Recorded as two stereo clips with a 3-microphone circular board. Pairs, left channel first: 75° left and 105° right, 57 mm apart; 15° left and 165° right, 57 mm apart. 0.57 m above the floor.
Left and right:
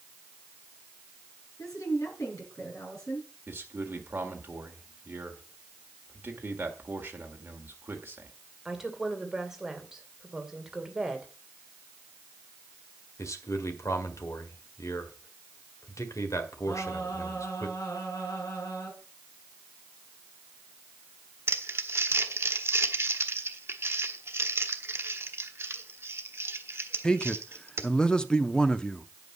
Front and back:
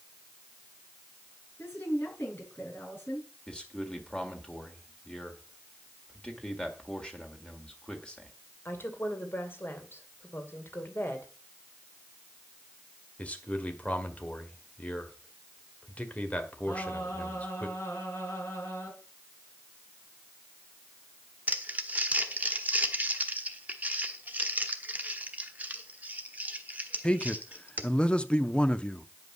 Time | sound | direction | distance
1.6 | a woman speaking | 65° left | 7.5 m
3.5 | a man speaking | 55° right | 1.8 m
8.7 | a woman speaking | 25° right | 2.5 m
13.2 | a man speaking | 80° left | 1.9 m
16.7 | singing | 55° left | 5 m
21.5 | crumpling | 115° right | 1.2 m
27.0 | a man speaking | 35° left | 0.6 m